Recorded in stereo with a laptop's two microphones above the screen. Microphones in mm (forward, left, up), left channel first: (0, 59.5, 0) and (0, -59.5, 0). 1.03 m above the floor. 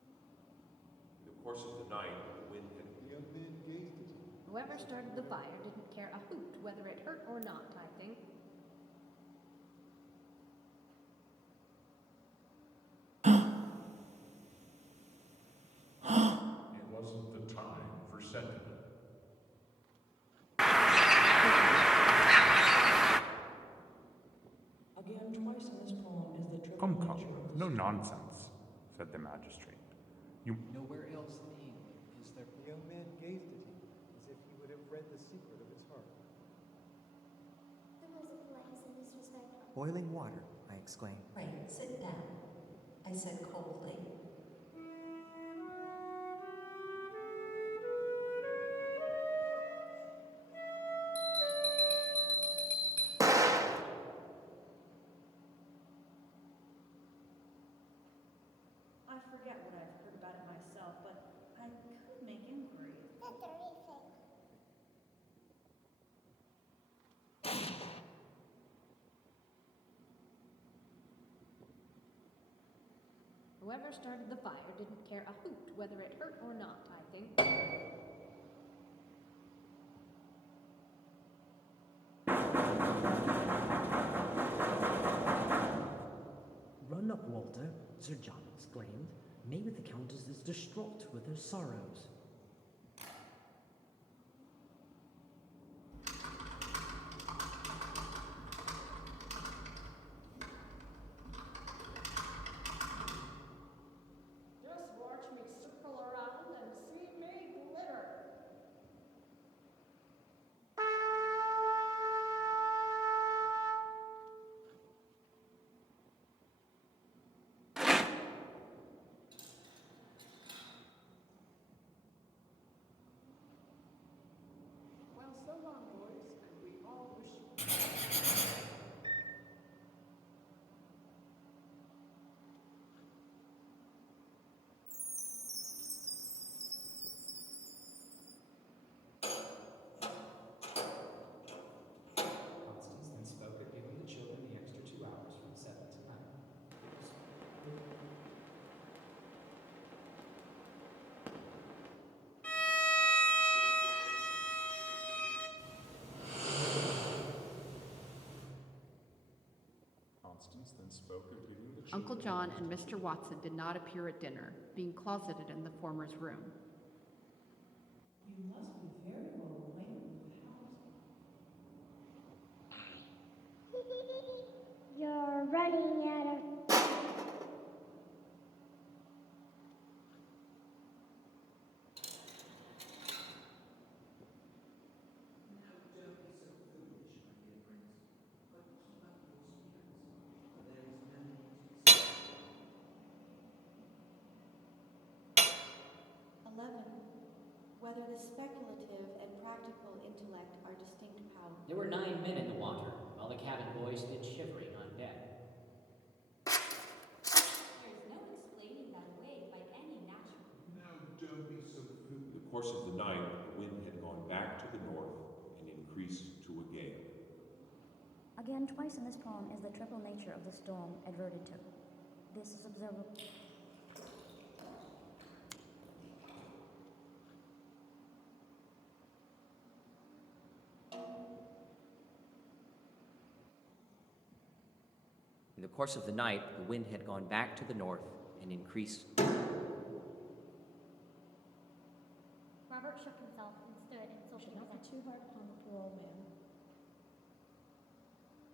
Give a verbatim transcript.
In the course of the night, the wind had... The young man gazed at him. Whoever started the fire didn't care a hoot whether it hurt or not, I think. It wasn't the time for sentiment. Again, twice in this poem is the triple Come, come, no nonsense, said the magistrate. You nowhere else in England is there. The young man gazed at him as if he would have read the secret of his heart. The most of politeness and disrespect. Boiling water, I exclaimed. Right, sit down, I said coldly. Whoever started the fire didn't care a hoot whether it hurt or not, I think. Run up, Walter, Sir John exclaimed. Maybe the Countess is distraught with her sorrows. Then spoke of giving the Uncle John and Mister Watson did not appear at dinner, being closeted in the former's room. You must be very well acquainted with the house. You're running out of... Whether the speculative and practical intellect are distinct powers. There were nine men in the water, while the cabin boy stood shivering on deck. There's no explaining that away by any natural... Now don't be so foolish. In the course of the night, the wind had gone back to the north and increased to a gale. Again, twice in this poem is the triple nature of the storm adverted to. This is observable. In the course of the night, the wind had gone back to the north and increased. Robert shook himself and stood in social. Should not be too hard upon the poor old man.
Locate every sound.
1.2 s a man speaking: 15° right (ahead or behind), 3.5 m
3.0 s a man speaking: 35° left (ahead or behind), 1.8 m
4.5 s a woman speaking: 35° right (ahead or behind), 1.3 m
7.4 s a ringtone: 80° right, 0.9 m
13.2 s a gasp: 75° right (ahead or behind), 0.6 m
16.7 s a man speaking: 20° left (ahead or behind), 4 m
20.6 s a bird: 5° right (ahead or behind), 0.7 m
25.0 s a woman speaking: 70° left (ahead or behind), 2.5 m
26.8 s a man speaking: 20° right (ahead or behind), 0.7 m
30.7 s a man speaking: 5° left (ahead or behind), 1.3 m
32.6 s a man speaking: 25° left (ahead or behind), 0.8 m
38.0 s a woman speaking: 25° right (ahead or behind), 3.5 m
39.8 s a man speaking: 30° right (ahead or behind), 0.5 m
41.4 s a woman speaking: 35° left (ahead or behind), 3.5 m
44.7 s a flute: 20° left (ahead or behind), 2.0 m
51.1 s a bell: 10° left (ahead or behind), 5.5 m
53.2 s an explosion: 30° right (ahead or behind), 0.6 m
59.1 s a woman speaking: 65° right (ahead or behind), 2 m
63.2 s a child speaking: centre (ahead or behind), 1.0 m
67.4 s an explosion: 55° left (ahead or behind), 0.5 m
73.6 s a woman speaking: 40° left (ahead or behind), 1.1 m
77.4 s a piano: 45° left (ahead or behind), 1.0 m
82.3 s knocking: 20° right (ahead or behind), 1.1 m
86.8 s a man speaking: 10° left (ahead or behind), 0.5 m
93.0 s tapping: 70° right (ahead or behind), 4.5 m
95.9 s typing on a keyboard: 85° right, 1.8 m
104.6 s a woman speaking: 45° right (ahead or behind), 2 m
110.8 s a trumpet: 30° right (ahead or behind), 1.1 m
117.8 s a rattle: 5° right (ahead or behind), 0.5 m
119.3 s a dropped coin: 40° right (ahead or behind), 2.5 m
125.2 s a woman speaking: 25° right (ahead or behind), 2 m
127.6 s writing: 75° left (ahead or behind), 2.5 m
129.0 s a microwave: 45° right (ahead or behind), 0.6 m
134.9 s a chime: 70° right (ahead or behind), 0.6 m
139.2 s a rattle: 60° left (ahead or behind), 1.1 m
142.6 s a man speaking: 80° right, 2.5 m
146.7 s a pop: 20° right (ahead or behind), 2 m
152.4 s a violin: 10° left (ahead or behind), 1.6 m
155.6 s snoring: 80° right, 6 m
160.2 s a man speaking: 45° left (ahead or behind), 1.8 m
161.9 s a woman speaking: 10° left (ahead or behind), 0.8 m
168.2 s a woman speaking: 85° right, 5 m
172.7 s a child speaking: 25° left (ahead or behind), 1.0 m
176.7 s crushing: 30° right (ahead or behind), 0.8 m
182.0 s a dropped coin: 60° right (ahead or behind), 1.3 m
185.3 s a man speaking: 30° right (ahead or behind), 5 m
191.9 s hammering: 70° right (ahead or behind), 0.6 m
196.4 s a woman speaking: 50° right (ahead or behind), 1.9 m
201.7 s a man speaking: 50° right (ahead or behind), 2.5 m
206.5 s scissors: 30° left (ahead or behind), 1.0 m
207.8 s a woman speaking: 55° right (ahead or behind), 2.5 m
210.5 s a man speaking: 10° left (ahead or behind), 3.5 m
212.3 s a man speaking: 70° left (ahead or behind), 1.6 m
218.4 s a woman speaking: 20° left (ahead or behind), 0.7 m
223.2 s chewing: 70° right (ahead or behind), 4 m
225.5 s a finger snap: centre (ahead or behind), 0.6 m
230.9 s a snare drum: 55° right (ahead or behind), 1.8 m
235.6 s a man speaking: centre (ahead or behind), 0.6 m
239.2 s a door slam: 80° left, 1.8 m
242.7 s a woman speaking: 50° right (ahead or behind), 1.1 m
244.3 s a woman speaking: 55° left (ahead or behind), 0.9 m